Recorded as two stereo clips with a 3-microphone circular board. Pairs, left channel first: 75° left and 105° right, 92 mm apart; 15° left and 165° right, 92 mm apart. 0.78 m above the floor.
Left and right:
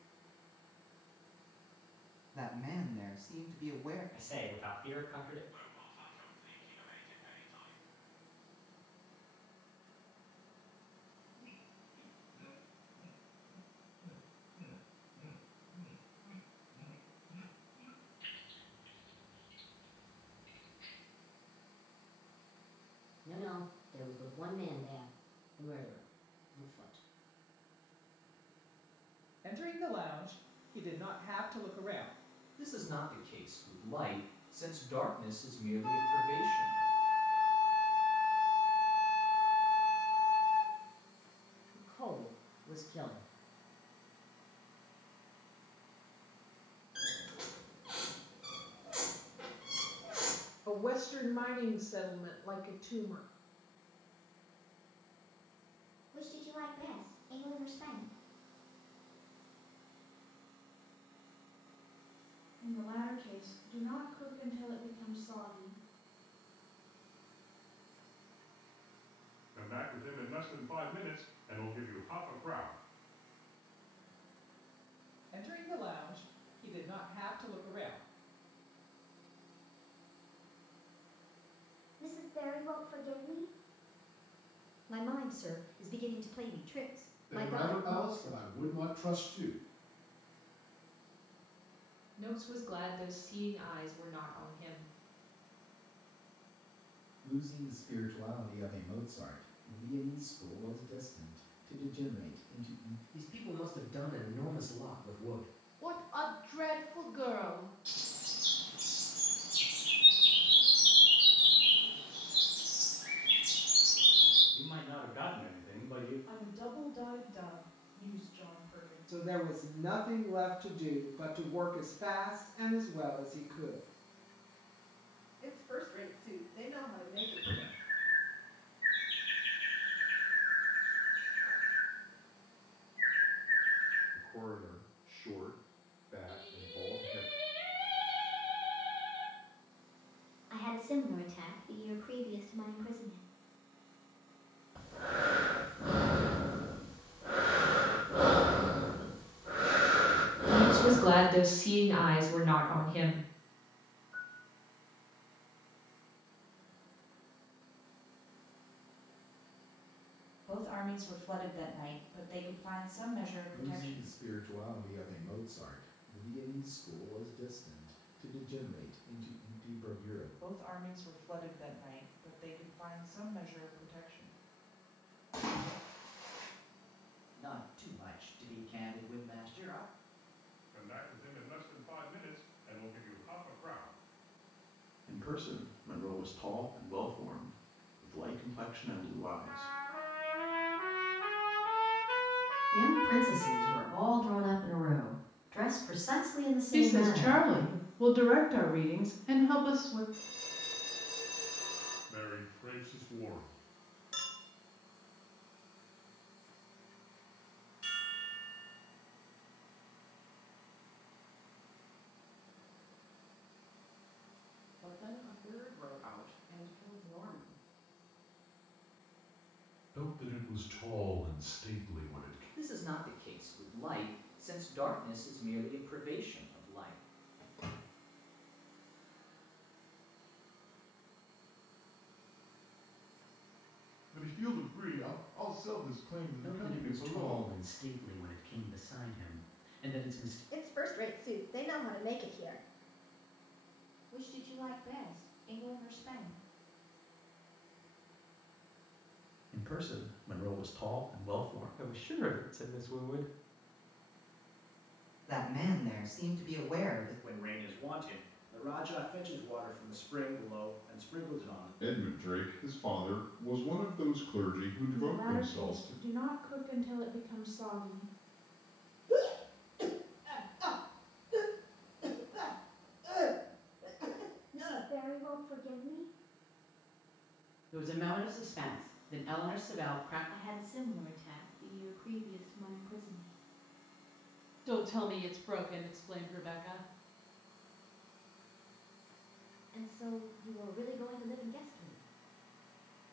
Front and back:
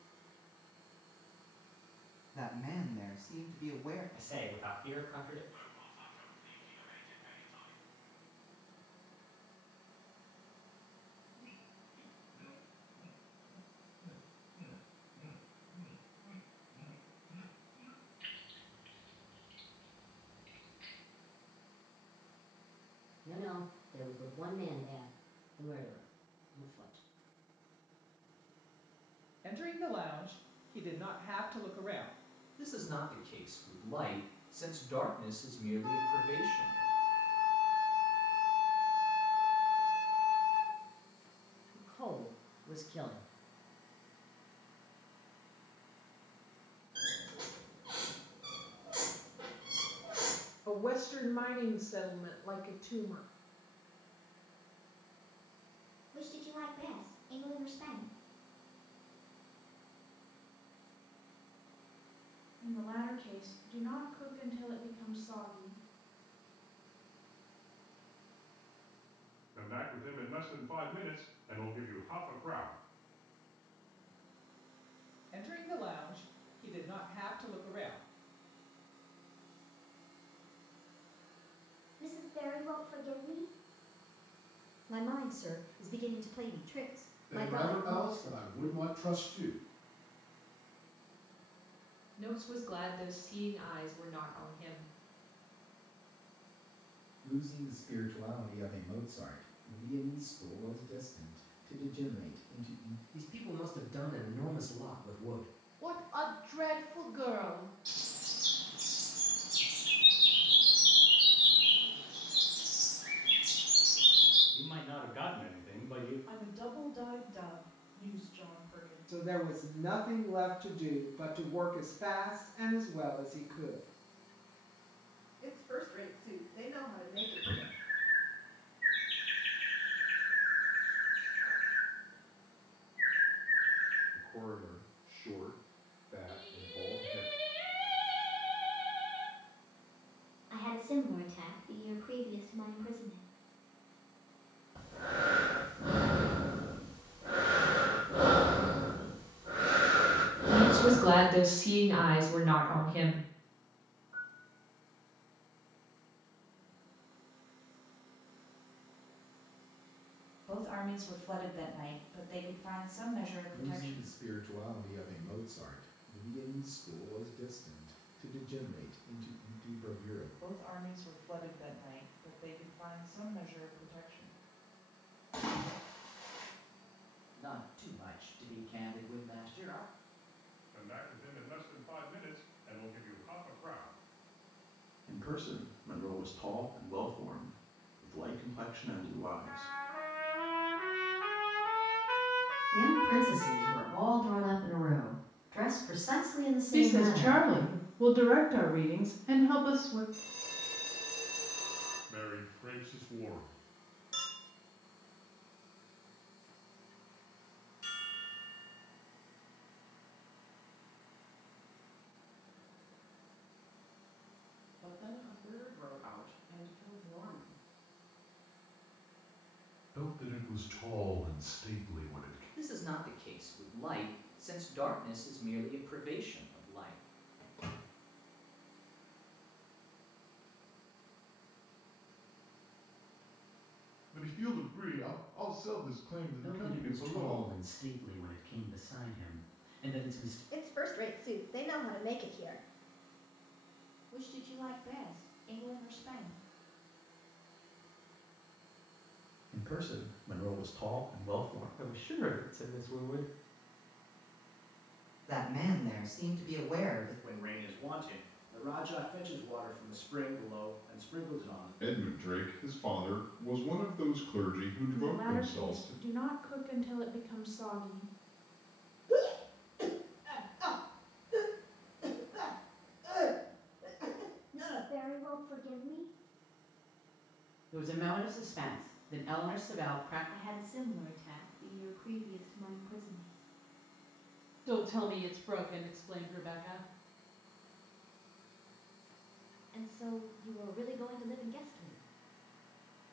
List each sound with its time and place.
2.3 s a man speaking: 35° right, 0.9 m
4.1 s a man speaking: 160° left, 1.8 m
5.5 s whispering: 100° left, 1.2 m
11.3 s a squeak: 135° left, 1.5 m
18.2 s keys jangling: 120° left, 1.0 m
23.2 s a woman speaking: 165° left, 0.6 m
29.4 s a woman speaking: 115° right, 0.5 m
32.6 s a man speaking: 85° left, 1.5 m
35.8 s a flute: 155° left, 0.7 m
41.8 s a woman speaking: 105° left, 0.5 m
47.0 s a squeak: 175° left, 0.6 m
50.7 s a woman speaking: 50° left, 0.5 m
56.1 s a woman speaking: 125° left, 0.9 m
62.6 s a woman speaking: 100° left, 1.2 m
69.5 s a man speaking: 155° right, 1.1 m
75.3 s a woman speaking: 90° right, 0.7 m
82.0 s a woman speaking: 115° left, 1.0 m
84.9 s a woman speaking: 150° left, 0.7 m
87.3 s a man speaking: 145° left, 1.6 m
92.2 s a woman speaking: 90° right, 0.7 m
97.2 s a man speaking: 135° left, 1.6 m
103.1 s a man speaking: 145° left, 0.8 m
105.8 s a woman speaking: 145° left, 0.6 m
107.8 s a bird: 175° right, 1.5 m
114.5 s a man speaking: 90° left, 0.8 m
116.3 s a woman speaking: 110° left, 1.4 m
119.1 s a woman speaking: 130° right, 0.5 m
125.4 s a woman speaking: 165° left, 1.7 m
127.2 s a bird: 110° left, 1.2 m
134.1 s a man speaking: 160° left, 1.3 m
136.3 s singing: 100° left, 0.6 m
140.5 s a woman speaking: 170° left, 1.2 m
144.8 s breathing: 175° left, 1.2 m
150.5 s a woman speaking: 140° left, 0.9 m
154.1 s a piano: 165° left, 0.8 m
160.5 s a woman speaking: 100° left, 1.5 m
163.5 s a man speaking: 110° left, 0.7 m
170.4 s a woman speaking: 165° left, 1.7 m
175.3 s a splash: 55° left, 0.9 m
177.3 s a man speaking: 175° left, 1.7 m
180.7 s a man speaking: 130° left, 1.5 m
185.1 s a man speaking: 165° right, 1.0 m
189.4 s a trumpet: 105° left, 1.5 m
192.7 s a woman speaking: 150° left, 1.9 m
196.7 s a woman speaking: 165° left, 0.8 m
200.1 s a bell: 145° left, 0.9 m
202.1 s a man speaking: 125° left, 0.7 m
204.1 s a clink: 5° right, 0.5 m
207.8 s a chime: 150° left, 1.2 m
214.8 s a woman speaking: 165° right, 0.8 m
219.9 s a man speaking: 145° left, 1.9 m
222.6 s a man speaking: 90° right, 0.7 m
227.4 s a microwave: 55° left, 0.6 m
234.1 s a man speaking: 70° left, 1.0 m
236.4 s a man speaking: 165° left, 1.0 m
240.5 s a woman speaking: 45° left, 0.5 m
244.1 s a woman speaking: 140° left, 1.8 m
249.5 s a man speaking: 175° left, 0.8 m
251.8 s a man speaking: straight ahead, 0.5 m
255.3 s a man speaking: 150° left, 1.7 m
257.2 s a man speaking: 170° left, 1.2 m
261.8 s a man speaking: 85° left, 1.0 m
264.9 s a woman speaking: 80° right, 0.6 m
269.1 s a shout: 115° right, 0.7 m
274.5 s a woman speaking: 135° right, 1.4 m
277.7 s a woman speaking: 150° left, 0.8 m
280.3 s a woman speaking: 175° right, 0.7 m
284.7 s a woman speaking: 175° left, 0.5 m
289.7 s a woman speaking: 85° left, 0.6 m